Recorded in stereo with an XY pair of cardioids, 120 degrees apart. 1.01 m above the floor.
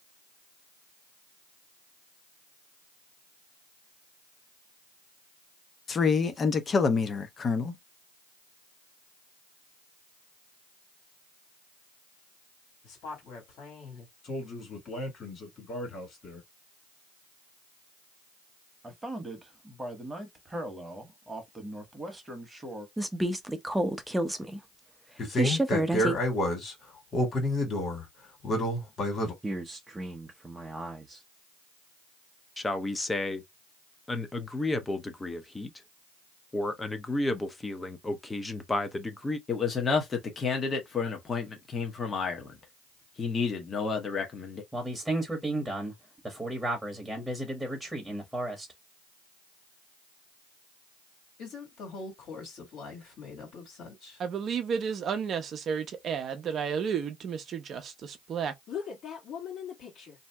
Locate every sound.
5.9 s a man speaking: 35° left, 0.6 m
12.8 s a woman speaking: 70° left, 1.6 m
14.2 s a man speaking: 40° left, 1.8 m
18.8 s a man speaking: 15° right, 1.1 m
23.0 s a woman speaking: 5° right, 0.7 m
25.2 s a man speaking: 40° left, 1.7 m
29.4 s a man speaking: 15° right, 0.6 m
32.6 s a man speaking: 15° left, 0.6 m
39.5 s a man speaking: 30° left, 0.8 m
44.7 s a man speaking: 10° right, 1.0 m
51.4 s a woman speaking: 70° left, 1.6 m
54.2 s a woman speaking: 50° right, 0.6 m
58.7 s a woman speaking: 60° left, 1.3 m